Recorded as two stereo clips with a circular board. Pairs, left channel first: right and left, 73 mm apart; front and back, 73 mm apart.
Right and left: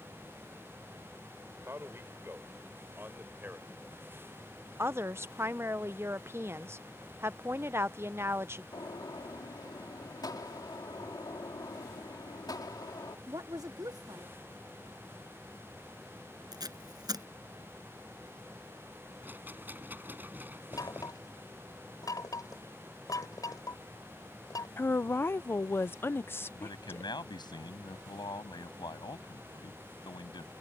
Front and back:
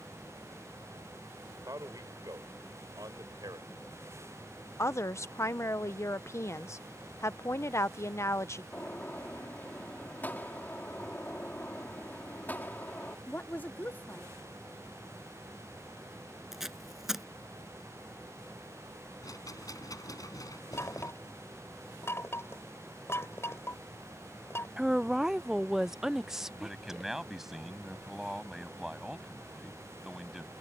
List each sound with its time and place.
1.6 s a man speaking: 145° left; by 3.7 s 155° left
4.8 s a woman speaking: 40° left
8.7 s a gunshot: 65° right
13.3 s a woman speaking: 65° left
16.5 s tape being pulled: 95° left
19.2 s a rattle: 30° left
20.7 s knocking: 55° right
24.8 s a woman speaking: 100° right
26.5 s a man speaking: 95° right